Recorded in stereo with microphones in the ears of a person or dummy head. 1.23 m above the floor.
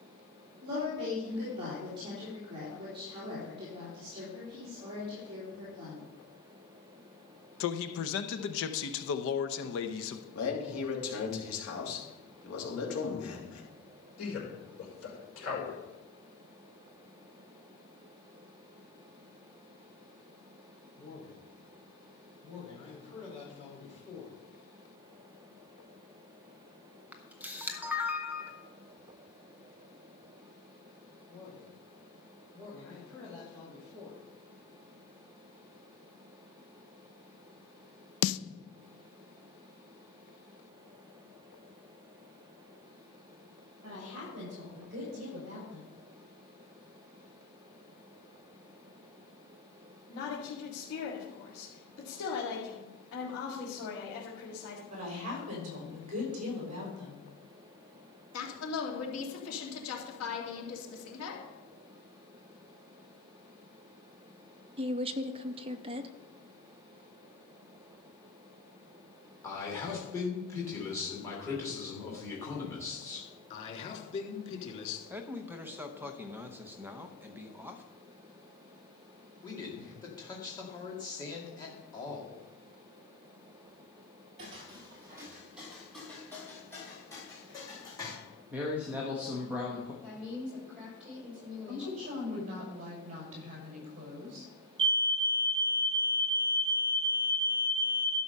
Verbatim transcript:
Laura bade him goodbye with tender regret, which, however, did not disturb her peace or interfere with her plan. So he presented the gypsy to the lords and ladies of... When he returned to his house, he was a literal madman. Dear, what that coward. Morgan. Morgan, I have heard of that fellow before. Morgan. Morgan, I have heard of that fellow before. But I have been told a good deal about him. Not a kindred spirit, of course, but still I like him, and I'm awfully sorry I ever criticized him. But I have been told a good deal about them. That alone would be sufficient to justify me in dismissing her. Do you wish me to come to your bed? I have been pitiless in my criticism of the economists. I have been pitiless. Hadn't we better stop talking nonsense now and be off? We didn't even touch the hard sand at all. Mary's nettlesome brown... By means of crafty insinuation. Uncle John would not like not to have any clothes.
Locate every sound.
0.6 s a woman speaking: 25° right (ahead or behind), 4 m
7.6 s a man speaking: 75° left (ahead or behind), 0.9 m
10.3 s a man speaking: 80° left, 3 m
14.2 s a man speaking: 85° left, 5 m
21.0 s a man speaking: 35° left (ahead or behind), 4 m
27.1 s a camera shutter: 5° right (ahead or behind), 0.8 m
31.3 s a man speaking: 10° left (ahead or behind), 2.5 m
38.2 s a snare drum: 80° left, 0.5 m
43.8 s a woman speaking: 35° right (ahead or behind), 6 m
50.1 s a woman speaking: 85° left, 2.5 m
54.9 s a woman speaking: 35° right (ahead or behind), 5.5 m
58.3 s a woman speaking: 80° left, 3 m
64.8 s a woman speaking: 25° right (ahead or behind), 0.6 m
69.4 s a man speaking: 20° left (ahead or behind), 3.5 m
73.5 s a man speaking: 40° left (ahead or behind), 3 m
75.1 s a man speaking: 10° right (ahead or behind), 0.9 m
79.4 s a man speaking: 25° left (ahead or behind), 2.5 m
84.4 s footsteps: 25° right (ahead or behind), 1.5 m; by 88.2 s 20° left (ahead or behind), 3.5 m
88.5 s a man speaking: 5° right (ahead or behind), 1.4 m
90.0 s a woman speaking: 5° right (ahead or behind), 6 m
91.7 s a woman speaking: 40° right (ahead or behind), 6 m
94.8 s a fire alarm: 25° right (ahead or behind), 1.5 m